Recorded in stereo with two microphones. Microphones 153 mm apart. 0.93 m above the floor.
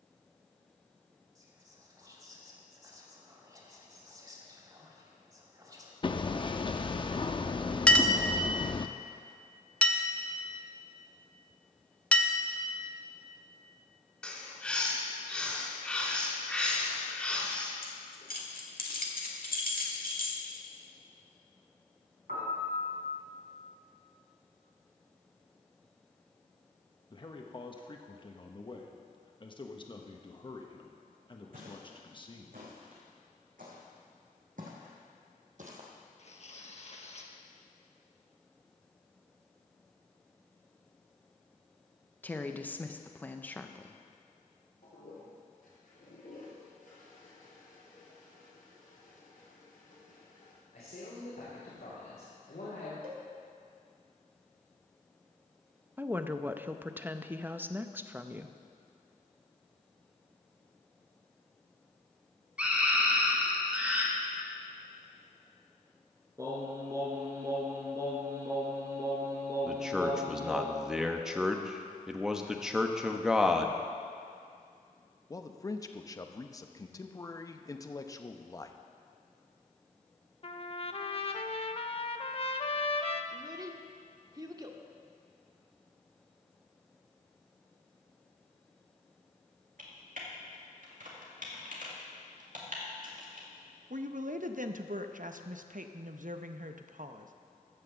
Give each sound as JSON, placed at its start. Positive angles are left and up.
{"t": 1.4, "sound": "whispering", "side_deg": -25, "distance_m": 2.5}
{"t": 6.0, "sound": "hammering", "side_deg": 35, "distance_m": 0.5}
{"t": 7.9, "sound": "a clink", "side_deg": 10, "distance_m": 0.6}
{"t": 14.2, "sound": "a bird", "side_deg": 5, "distance_m": 2.0}
{"t": 17.8, "sound": "keys jangling", "side_deg": 75, "distance_m": 1.7}
{"t": 22.3, "sound": "a piano", "side_deg": -85, "distance_m": 4.0}
{"t": 27.1, "sound": "a man speaking", "side_deg": 35, "distance_m": 1.1}
{"t": 31.5, "sound": "footsteps", "side_deg": -75, "distance_m": 4.5}
{"t": 36.2, "sound": "tearing paper", "side_deg": 50, "distance_m": 1.1}
{"t": 42.2, "sound": "a woman speaking", "side_deg": 10, "distance_m": 0.7}
{"t": 44.8, "sound": "a toilet flushing", "side_deg": 70, "distance_m": 4.0}
{"t": 50.7, "sound": "a man speaking", "side_deg": 80, "distance_m": 3.0}
{"t": 53.0, "sound": "a cowbell", "side_deg": -75, "distance_m": 1.7}
{"t": 56.0, "sound": "a woman speaking", "side_deg": -15, "distance_m": 0.5}
{"t": 62.6, "sound": "a scream", "side_deg": -10, "distance_m": 2.5}
{"t": 66.4, "sound": "singing", "side_deg": -20, "distance_m": 2.5}
{"t": 69.7, "sound": "a man speaking", "side_deg": -5, "distance_m": 0.9}
{"t": 75.3, "sound": "a man speaking", "side_deg": 25, "distance_m": 0.7}
{"t": 80.4, "sound": "a trumpet", "side_deg": 40, "distance_m": 0.7}
{"t": 83.3, "sound": "a child speaking", "side_deg": -25, "distance_m": 1.2}
{"t": 89.8, "sound": "typing on a keyboard", "side_deg": -65, "distance_m": 2.0}
{"t": 93.9, "sound": "a woman speaking", "side_deg": -65, "distance_m": 0.5}